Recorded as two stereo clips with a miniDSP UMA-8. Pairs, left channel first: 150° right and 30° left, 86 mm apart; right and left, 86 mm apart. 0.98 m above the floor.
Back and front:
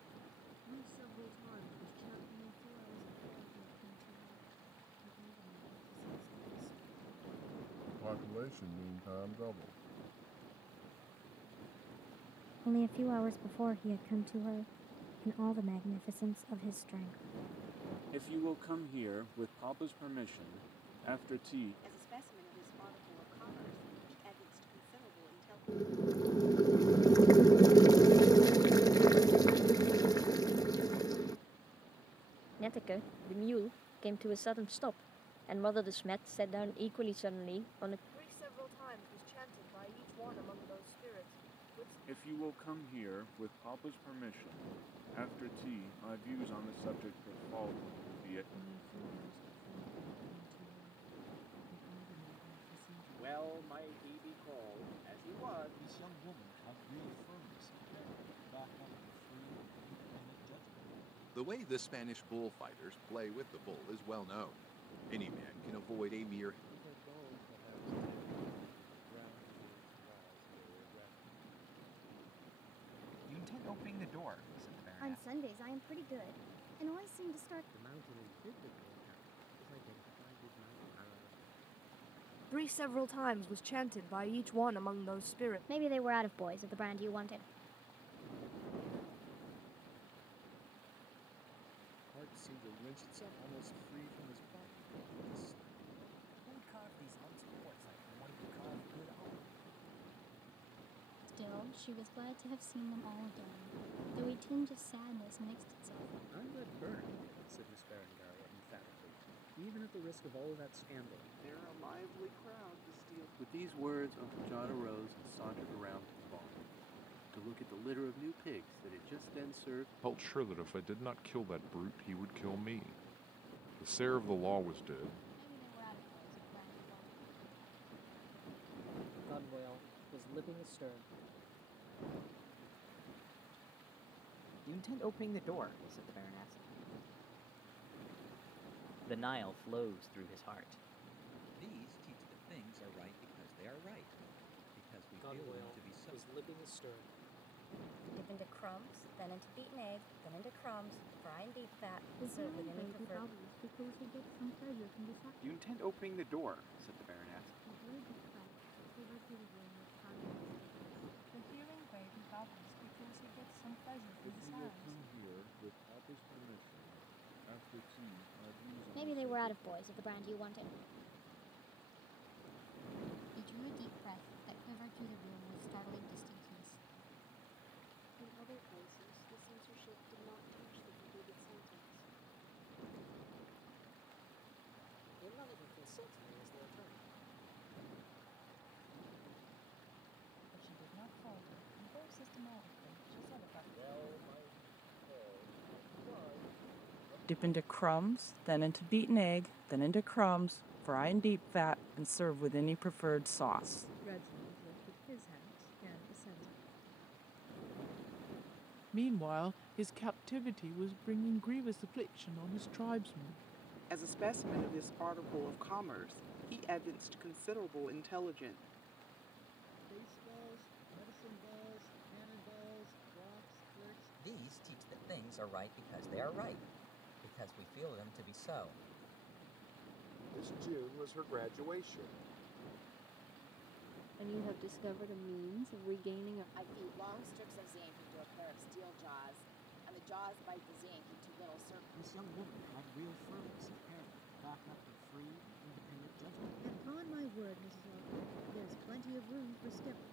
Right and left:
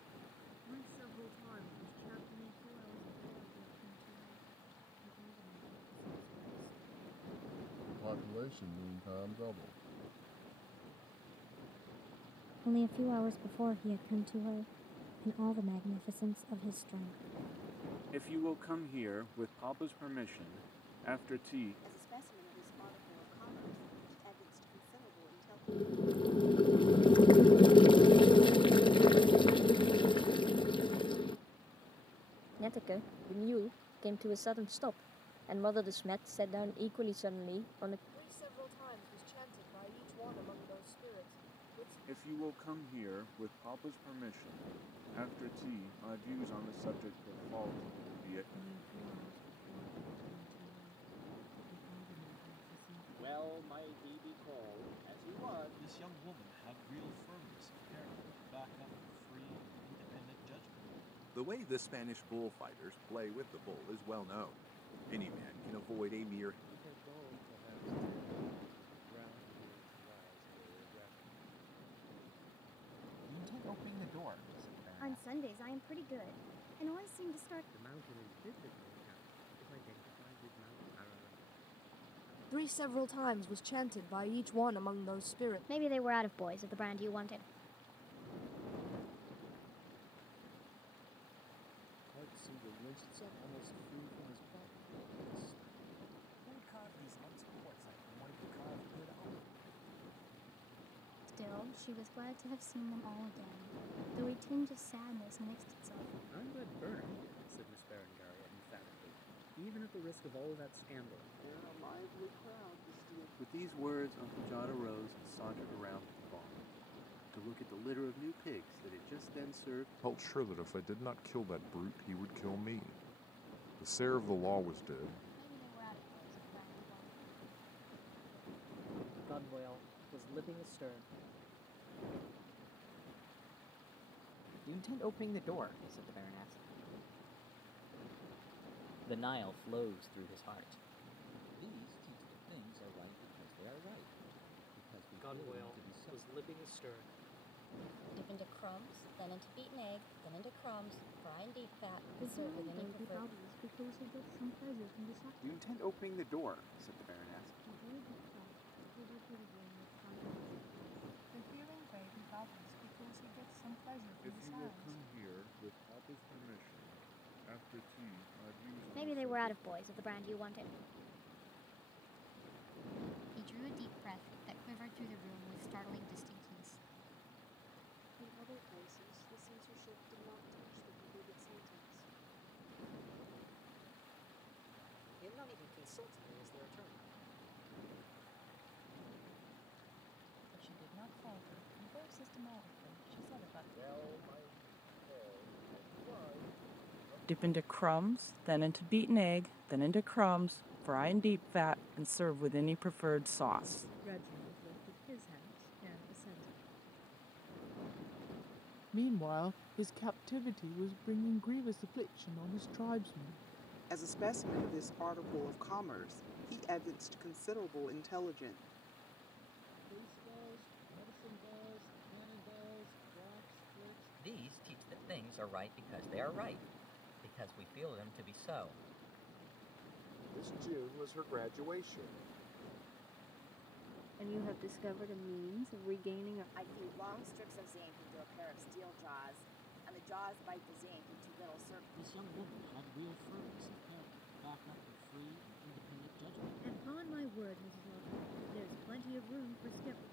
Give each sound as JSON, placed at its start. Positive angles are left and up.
{"t": 0.7, "sound": "a woman speaking", "azimuth_deg": 25}
{"t": 2.3, "sound": "a woman speaking", "azimuth_deg": -15}
{"t": 7.9, "sound": "a man speaking", "azimuth_deg": 85}
{"t": 12.7, "sound": "a woman speaking", "azimuth_deg": 100}
{"t": 18.1, "sound": "a man speaking", "azimuth_deg": 25}
{"t": 21.8, "sound": "a woman speaking", "azimuth_deg": -50}
{"t": 25.7, "sound": "boiling", "azimuth_deg": -105}
{"t": 32.6, "sound": "a woman speaking", "azimuth_deg": 135}
{"t": 38.1, "sound": "a woman speaking", "azimuth_deg": -80}
{"t": 42.1, "sound": "a man speaking", "azimuth_deg": 140}
{"t": 48.5, "sound": "a woman speaking", "azimuth_deg": 15}
{"t": 53.2, "sound": "a man speaking", "azimuth_deg": 90}
{"t": 55.8, "sound": "a man speaking", "azimuth_deg": 175}
{"t": 61.4, "sound": "a man speaking", "azimuth_deg": 130}
{"t": 66.7, "sound": "a man speaking", "azimuth_deg": 50}
{"t": 73.3, "sound": "a man speaking", "azimuth_deg": 115}
{"t": 75.0, "sound": "a woman speaking", "azimuth_deg": -25}
{"t": 77.7, "sound": "a man speaking", "azimuth_deg": -15}
{"t": 82.5, "sound": "a woman speaking", "azimuth_deg": -80}
{"t": 85.7, "sound": "a woman speaking", "azimuth_deg": -25}
{"t": 92.1, "sound": "a man speaking", "azimuth_deg": -65}
{"t": 96.5, "sound": "a man speaking", "azimuth_deg": -35}
{"t": 101.3, "sound": "a woman speaking", "azimuth_deg": 35}
{"t": 106.3, "sound": "a man speaking", "azimuth_deg": -25}
{"t": 111.4, "sound": "a woman speaking", "azimuth_deg": -65}
{"t": 113.4, "sound": "a man speaking", "azimuth_deg": -35}
{"t": 120.0, "sound": "a man speaking", "azimuth_deg": -45}
{"t": 125.4, "sound": "a woman speaking", "azimuth_deg": -125}
{"t": 129.2, "sound": "a man speaking", "azimuth_deg": 35}
{"t": 134.7, "sound": "a man speaking", "azimuth_deg": -120}
{"t": 139.1, "sound": "a man speaking", "azimuth_deg": -75}
{"t": 141.6, "sound": "a man speaking", "azimuth_deg": 115}
{"t": 145.1, "sound": "a man speaking", "azimuth_deg": -165}
{"t": 148.2, "sound": "a woman speaking", "azimuth_deg": -90}
{"t": 152.2, "sound": "a woman speaking", "azimuth_deg": 140}
{"t": 155.4, "sound": "a man speaking", "azimuth_deg": -45}
{"t": 157.7, "sound": "a woman speaking", "azimuth_deg": 95}
{"t": 161.3, "sound": "a woman speaking", "azimuth_deg": 150}
{"t": 164.2, "sound": "a man speaking", "azimuth_deg": 25}
{"t": 168.9, "sound": "a woman speaking", "azimuth_deg": -160}
{"t": 173.4, "sound": "a woman speaking", "azimuth_deg": -175}
{"t": 178.2, "sound": "a woman speaking", "azimuth_deg": 140}
{"t": 185.2, "sound": "a man speaking", "azimuth_deg": 180}
{"t": 190.5, "sound": "a woman speaking", "azimuth_deg": 175}
{"t": 193.7, "sound": "a man speaking", "azimuth_deg": 40}
{"t": 197.3, "sound": "a woman speaking", "azimuth_deg": 150}
{"t": 204.0, "sound": "a woman speaking", "azimuth_deg": 150}
{"t": 208.9, "sound": "a woman speaking", "azimuth_deg": -65}
{"t": 213.9, "sound": "a woman speaking", "azimuth_deg": -40}
{"t": 219.9, "sound": "a woman speaking", "azimuth_deg": 70}
{"t": 224.2, "sound": "a man speaking", "azimuth_deg": 165}
{"t": 230.3, "sound": "a man speaking", "azimuth_deg": 55}
{"t": 234.2, "sound": "a woman speaking", "azimuth_deg": 30}
{"t": 236.6, "sound": "a woman speaking", "azimuth_deg": 35}
{"t": 242.0, "sound": "a man speaking", "azimuth_deg": 75}
{"t": 246.6, "sound": "a woman speaking", "azimuth_deg": -15}